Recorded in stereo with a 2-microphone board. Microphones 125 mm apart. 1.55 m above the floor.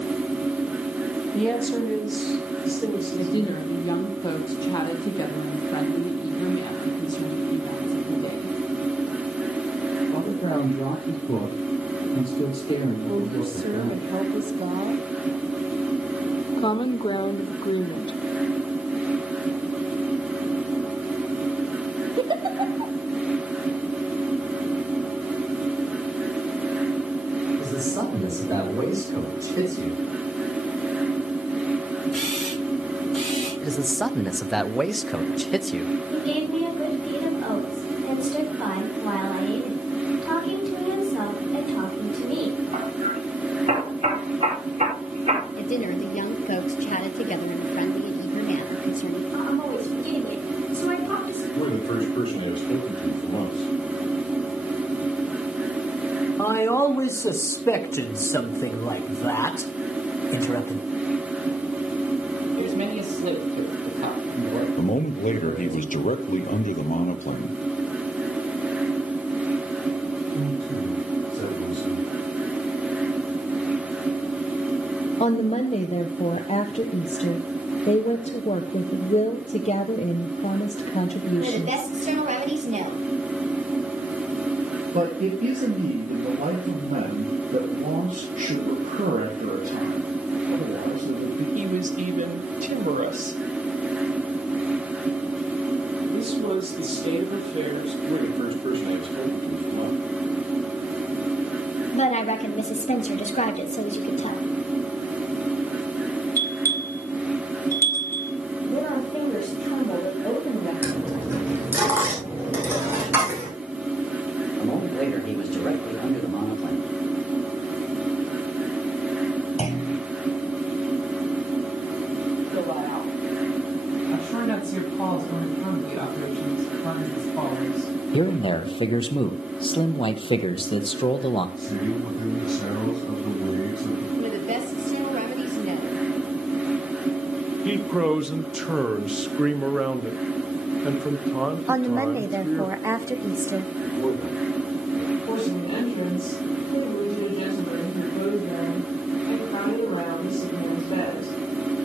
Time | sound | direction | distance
1.3 | a woman speaking | 5° left (ahead or behind) | 1.4 m
3.2 | a woman speaking | 30° left (ahead or behind) | 1.9 m
10.1 | a man speaking | 45° left (ahead or behind) | 5 m
13.1 | a woman speaking | 45° right (ahead or behind) | 1.4 m
16.6 | a woman speaking | 40° left (ahead or behind) | 0.6 m
22.2 | a giggle | 35° right (ahead or behind) | 0.8 m
27.5 | a man speaking | 25° right (ahead or behind) | 3.5 m
32.1 | a camera shutter | 5° left (ahead or behind) | 5 m
33.6 | a man speaking | centre (ahead or behind) | 0.5 m
36.1 | a woman speaking | 5° right (ahead or behind) | 5.5 m
42.7 | hammering | 55° right (ahead or behind) | 4.5 m
45.6 | a woman speaking | 75° left (ahead or behind) | 0.8 m
49.3 | a woman speaking | 20° right (ahead or behind) | 4 m
51.5 | a man speaking | 40° left (ahead or behind) | 3.5 m
56.4 | a man speaking | 20° left (ahead or behind) | 1.1 m
62.6 | a man speaking | 65° right (ahead or behind) | 3.5 m
64.8 | a man speaking | 75° left (ahead or behind) | 0.7 m
70.3 | a man speaking | centre (ahead or behind) | 6 m
75.2 | a woman speaking | 55° left (ahead or behind) | 0.7 m
81.4 | a woman speaking | 60° right (ahead or behind) | 2 m
84.9 | a man speaking | 80° right | 2.5 m
91.5 | a woman speaking | 75° right (ahead or behind) | 1.2 m
96.1 | a woman speaking | 50° right (ahead or behind) | 2.5 m
98.1 | a man speaking | 45° right (ahead or behind) | 2.5 m
101.9 | a woman speaking | 60° left (ahead or behind) | 1.5 m
106.4 | a bell | 20° left (ahead or behind) | 1.5 m
108.7 | a woman speaking | 5° left (ahead or behind) | 8 m
110.8 | a dropped coin | 15° right (ahead or behind) | 3.5 m
114.6 | a man speaking | 5° left (ahead or behind) | 3.5 m
119.6 | a clunk | 55° left (ahead or behind) | 2.5 m
122.5 | a woman speaking | 70° right (ahead or behind) | 3 m
124.1 | a woman speaking | 5° left (ahead or behind) | 8.5 m
128.1 | a man speaking | 40° left (ahead or behind) | 1.0 m
131.6 | a man speaking | 35° left (ahead or behind) | 6.5 m
134.2 | a woman speaking | 70° right (ahead or behind) | 2 m
137.7 | a man speaking | 5° right (ahead or behind) | 1.0 m
141.7 | a woman speaking | 20° right (ahead or behind) | 0.7 m
143.8 | a man speaking | 30° right (ahead or behind) | 3 m
145.3 | a woman speaking | 40° left (ahead or behind) | 3.5 m